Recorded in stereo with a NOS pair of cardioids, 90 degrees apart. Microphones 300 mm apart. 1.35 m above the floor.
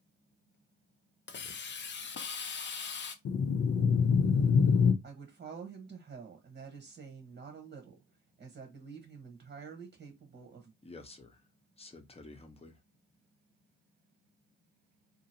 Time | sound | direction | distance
1.3 | a hiss | 40° left | 0.6 m
3.2 | breathing | 50° left | 0.6 m
5.0 | a woman speaking | 35° right | 1.1 m
10.8 | a man speaking | 20° left | 0.9 m